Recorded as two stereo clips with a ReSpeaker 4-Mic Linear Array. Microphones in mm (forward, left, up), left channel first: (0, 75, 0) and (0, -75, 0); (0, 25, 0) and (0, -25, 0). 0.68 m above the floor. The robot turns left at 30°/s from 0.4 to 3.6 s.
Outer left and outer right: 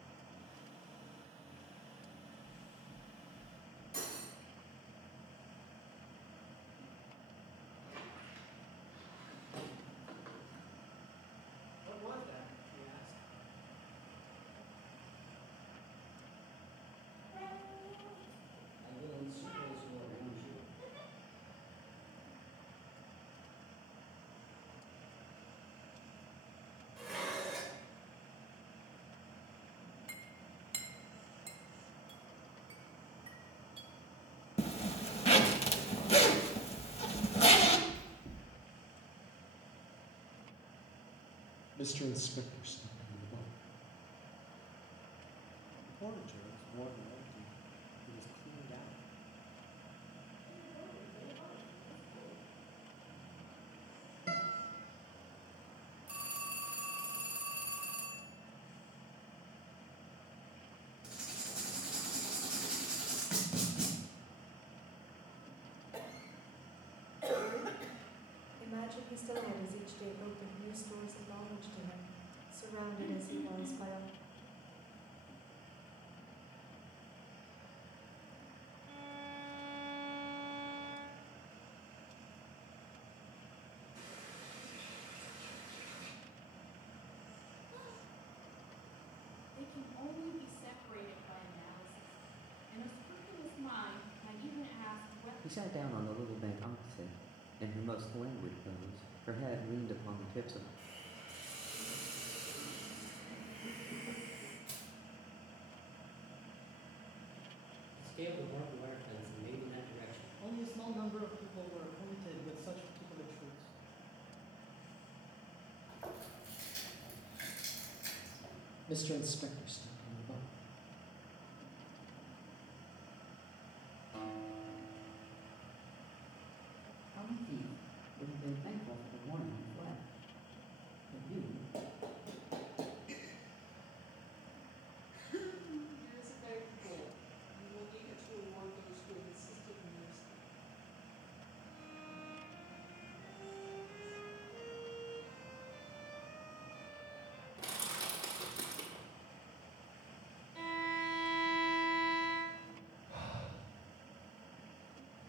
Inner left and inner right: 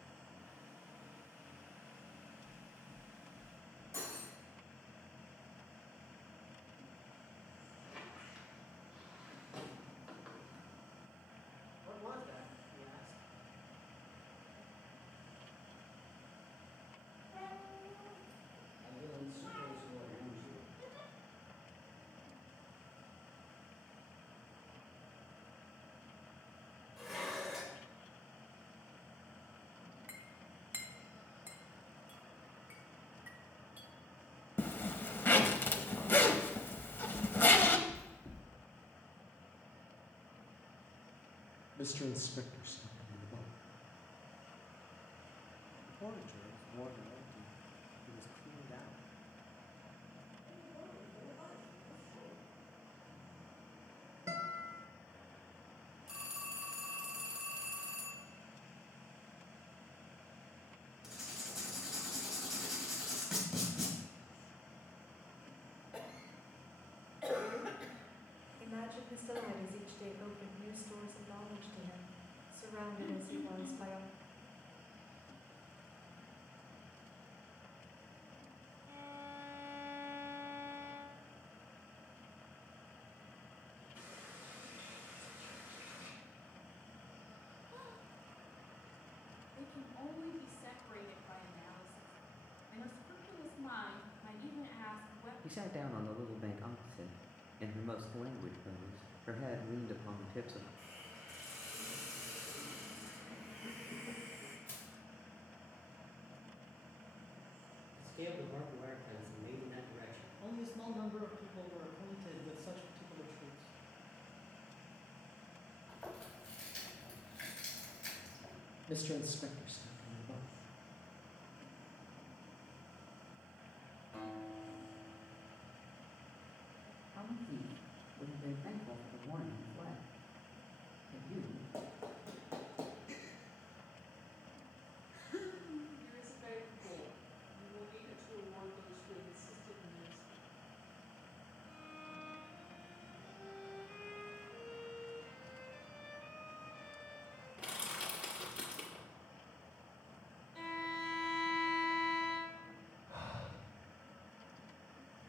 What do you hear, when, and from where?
2.5 s footsteps: 5° right (ahead or behind), 1.6 m; by 3.8 s 25° left (ahead or behind), 2.5 m
3.9 s cutlery clinking: 85° right, 2.5 m
7.8 s a squeak: 15° right (ahead or behind), 1.9 m
11.8 s a man speaking: 70° right (ahead or behind), 2 m
17.3 s a cat meowing: 5° left (ahead or behind), 2.5 m
18.8 s a man speaking: 70° right (ahead or behind), 1.8 m
20.8 s a giggle: 15° right (ahead or behind), 3 m
27.0 s dishes clattering: centre (ahead or behind), 1.5 m
30.1 s a clink: 40° right (ahead or behind), 0.8 m
34.6 s a zipper: 45° left (ahead or behind), 0.5 m
36.8 s footsteps: 40° right (ahead or behind), 0.8 m; by 38.4 s 70° right (ahead or behind), 3 m
41.8 s a man speaking: 50° left (ahead or behind), 0.8 m
45.9 s a man speaking: 45° left (ahead or behind), 0.7 m
50.5 s a woman speaking: 45° left (ahead or behind), 2 m
54.3 s a guitar: 85° right, 1.3 m
56.1 s a phone ringing: 10° right (ahead or behind), 1.6 m
61.0 s writing: 5° right (ahead or behind), 2 m
65.9 s a cough: 20° right (ahead or behind), 1.4 m
68.6 s a woman speaking: 35° right (ahead or behind), 1.5 m
73.0 s throat clearing: 75° left (ahead or behind), 0.6 m
78.9 s a violin: 55° right (ahead or behind), 0.7 m
84.0 s a running tap: 25° right (ahead or behind), 3.5 m
87.7 s a squeak: 60° right (ahead or behind), 0.8 m
89.5 s a woman speaking: 55° left (ahead or behind), 1.5 m
95.4 s a man speaking: 30° right (ahead or behind), 0.6 m
100.8 s a hiss: 5° right (ahead or behind), 3.5 m
104.7 s crushing: 35° left (ahead or behind), 1.7 m
108.0 s a man speaking: 70° right (ahead or behind), 2.0 m
110.4 s a man speaking: 5° right (ahead or behind), 1.0 m
115.9 s chewing: 20° left (ahead or behind), 2.5 m
118.9 s a man speaking: 30° left (ahead or behind), 0.9 m
124.1 s a guitar: 35° left (ahead or behind), 2.5 m
127.2 s a man speaking: 50° right (ahead or behind), 2 m
131.7 s running footsteps: 65° right (ahead or behind), 3 m; by 132.9 s 40° right (ahead or behind), 2 m
133.1 s a gasp: 65° left (ahead or behind), 0.7 m
136.0 s a woman speaking: 30° right (ahead or behind), 3.5 m
141.7 s a violin: centre (ahead or behind), 2 m
147.6 s crushing: 25° right (ahead or behind), 1.5 m
150.6 s a violin: 5° right (ahead or behind), 1.4 m
153.1 s breathing: 75° right (ahead or behind), 3 m